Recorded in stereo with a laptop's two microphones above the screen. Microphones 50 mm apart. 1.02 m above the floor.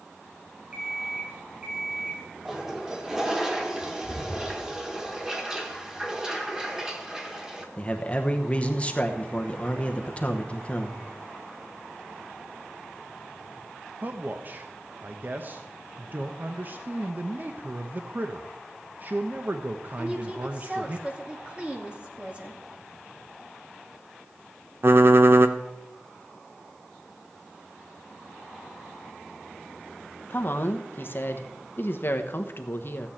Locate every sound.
0.7 s an alarm clock: 30° right (ahead or behind), 7 m
2.5 s a toilet flushing: 10° right (ahead or behind), 1.1 m
7.8 s a man speaking: 30° left (ahead or behind), 0.9 m
14.0 s a man speaking: 40° right (ahead or behind), 0.6 m
20.0 s a woman speaking: 25° right (ahead or behind), 2 m
24.8 s typing on a keyboard: 55° right (ahead or behind), 0.6 m
30.3 s a woman speaking: 50° left (ahead or behind), 0.9 m